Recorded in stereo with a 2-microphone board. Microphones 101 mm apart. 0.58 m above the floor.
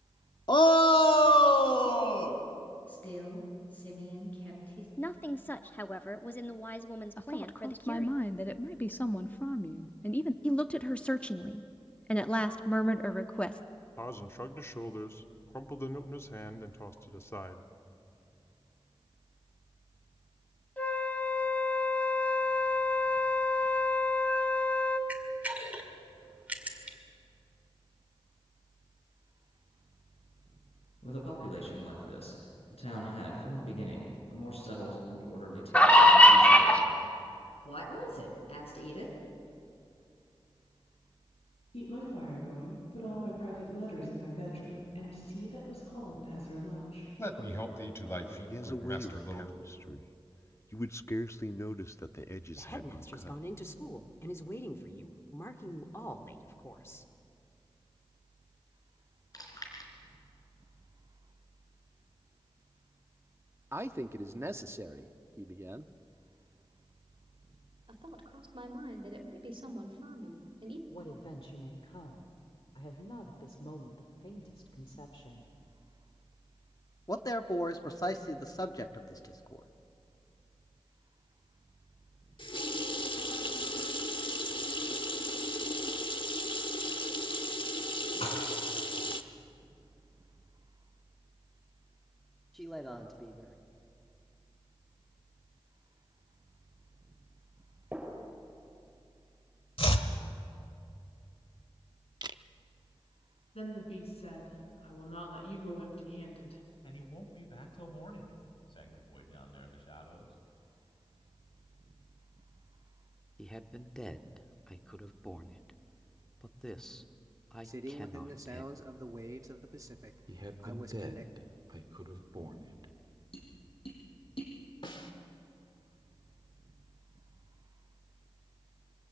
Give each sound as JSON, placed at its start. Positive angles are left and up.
{"t": 0.5, "sound": "a shout", "side_deg": 45, "distance_m": 0.8}
{"t": 2.9, "sound": "a woman speaking", "side_deg": 15, "distance_m": 9.0}
{"t": 5.0, "sound": "a woman speaking", "side_deg": 20, "distance_m": 0.7}
{"t": 7.2, "sound": "a woman speaking", "side_deg": 20, "distance_m": 0.7}
{"t": 10.4, "sound": "a woman speaking", "side_deg": 10, "distance_m": 0.7}
{"t": 14.0, "sound": "a man speaking", "side_deg": 25, "distance_m": 1.2}
{"t": 20.8, "sound": "a flute", "side_deg": 15, "distance_m": 1.3}
{"t": 25.1, "sound": "a camera shutter", "side_deg": -15, "distance_m": 2.0}
{"t": 31.0, "sound": "a man speaking", "side_deg": 85, "distance_m": 7.0}
{"t": 35.7, "sound": "a scream", "side_deg": 15, "distance_m": 1.2}
{"t": 37.6, "sound": "a woman speaking", "side_deg": 80, "distance_m": 6.5}
{"t": 41.7, "sound": "a woman speaking", "side_deg": 75, "distance_m": 9.5}
{"t": 47.2, "sound": "a man speaking", "side_deg": 25, "distance_m": 3.0}
{"t": 48.5, "sound": "a man speaking", "side_deg": 25, "distance_m": 0.6}
{"t": 52.6, "sound": "a woman speaking", "side_deg": 25, "distance_m": 1.6}
{"t": 59.3, "sound": "chewing", "side_deg": 40, "distance_m": 3.5}
{"t": 63.7, "sound": "a man speaking", "side_deg": -25, "distance_m": 0.7}
{"t": 67.9, "sound": "a woman speaking", "side_deg": -60, "distance_m": 2.5}
{"t": 70.9, "sound": "a woman speaking", "side_deg": 60, "distance_m": 1.7}
{"t": 77.1, "sound": "a man speaking", "side_deg": 40, "distance_m": 0.9}
{"t": 82.4, "sound": "a running tap", "side_deg": 55, "distance_m": 1.0}
{"t": 88.2, "sound": "dishes clattering", "side_deg": 75, "distance_m": 4.5}
{"t": 92.5, "sound": "a man speaking", "side_deg": 0, "distance_m": 1.2}
{"t": 97.9, "sound": "a gunshot", "side_deg": -10, "distance_m": 6.0}
{"t": 99.8, "sound": "chopping", "side_deg": 65, "distance_m": 1.3}
{"t": 102.2, "sound": "a camera shutter", "side_deg": -45, "distance_m": 0.5}
{"t": 103.5, "sound": "a woman speaking", "side_deg": 85, "distance_m": 6.0}
{"t": 106.8, "sound": "a man speaking", "side_deg": 55, "distance_m": 4.0}
{"t": 113.4, "sound": "a man speaking", "side_deg": 5, "distance_m": 1.0}
{"t": 117.6, "sound": "a man speaking", "side_deg": -35, "distance_m": 0.9}
{"t": 120.3, "sound": "a man speaking", "side_deg": -45, "distance_m": 1.7}
{"t": 123.3, "sound": "tapping", "side_deg": 65, "distance_m": 4.5}
{"t": 124.8, "sound": "a snare drum", "side_deg": 55, "distance_m": 2.0}